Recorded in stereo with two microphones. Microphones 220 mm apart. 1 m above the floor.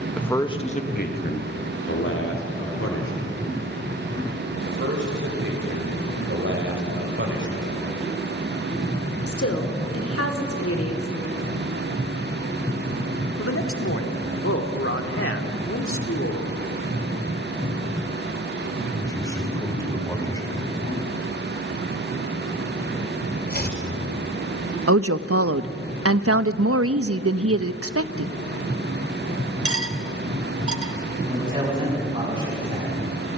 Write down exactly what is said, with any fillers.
The first is a patron, the last a punishment. The first is a patron, the last a punishment. Still, it has its meanings. For the next morning, both were on hand in school. Ojo followed and found it more easy than he had expected.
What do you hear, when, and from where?
0.2 s a man speaking: 5° left (ahead or behind), 1.3 m; by 3.3 s 70° left (ahead or behind), 4.5 m
4.7 s a man speaking: 55° right (ahead or behind), 5 m
9.3 s a woman speaking: 80° left, 3 m
13.4 s a man speaking: 65° left (ahead or behind), 2 m
18.9 s a man speaking: 15° left (ahead or behind), 5 m
23.5 s chopping: 40° left (ahead or behind), 3 m
24.9 s a woman speaking: 75° right (ahead or behind), 0.7 m
29.6 s cutlery clinking: 70° right (ahead or behind), 1.1 m
31.2 s a man speaking: 30° right (ahead or behind), 8 m